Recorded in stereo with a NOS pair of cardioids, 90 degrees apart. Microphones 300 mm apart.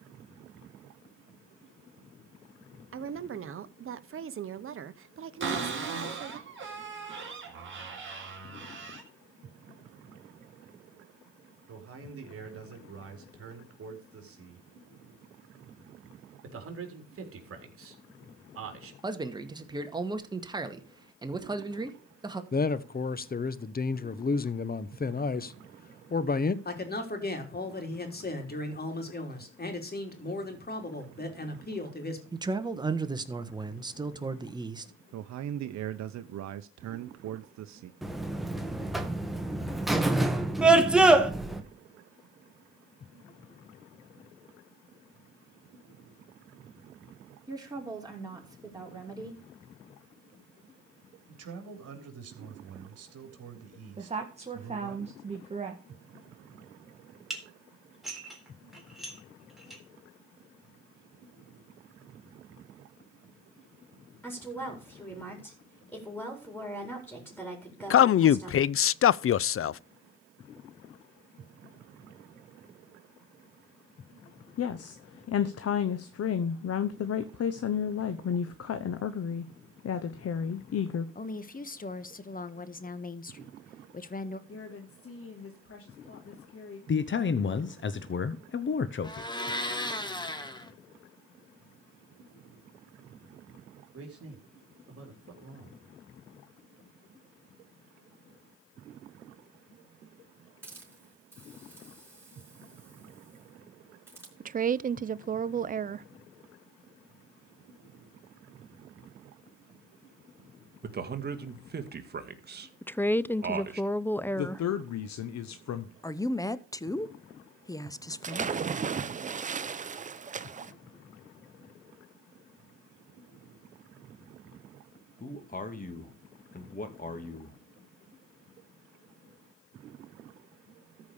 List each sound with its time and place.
2.9 s a woman speaking: 45° right, 1.1 m
5.4 s a cupboard door: 40° right, 5 m
11.7 s a man speaking: 50° right, 4 m
16.4 s a man speaking: 45° right, 4 m
19.0 s a man speaking: 15° right, 1.9 m
22.5 s a man speaking: 30° left, 1.0 m
26.6 s a man speaking: 30° left, 3.5 m
32.3 s a man speaking: 15° right, 1.4 m
35.1 s a man speaking: 65° right, 0.8 m
38.0 s a buzzer: straight ahead, 1.6 m
40.6 s a scream: 5° right, 2.5 m
47.5 s a woman speaking: 15° right, 5 m
51.3 s a man speaking: 55° right, 4 m
54.0 s a woman speaking: 20° right, 1.9 m
57.3 s dishes clattering: straight ahead, 3.5 m
64.2 s a woman speaking: straight ahead, 4.5 m
67.9 s a man speaking: 45° left, 0.5 m
74.6 s a woman speaking: 50° left, 0.9 m
81.2 s a woman speaking: 30° left, 1.3 m
84.5 s a woman speaking: 50° left, 3 m
86.9 s a man speaking: 40° left, 0.9 m
89.0 s a blender: 15° left, 1.7 m
93.9 s a man speaking: 50° right, 3.5 m
100.6 s a hiss: 10° right, 5 m
104.4 s a woman speaking: 30° right, 0.6 m
110.8 s a man speaking: 35° right, 1.9 m
112.8 s a woman speaking: 5° left, 0.5 m
114.4 s a man speaking: 65° left, 1.0 m
116.0 s a woman speaking: 10° left, 0.8 m
118.2 s a splash: 25° right, 0.9 m
125.2 s a man speaking: 30° left, 2.5 m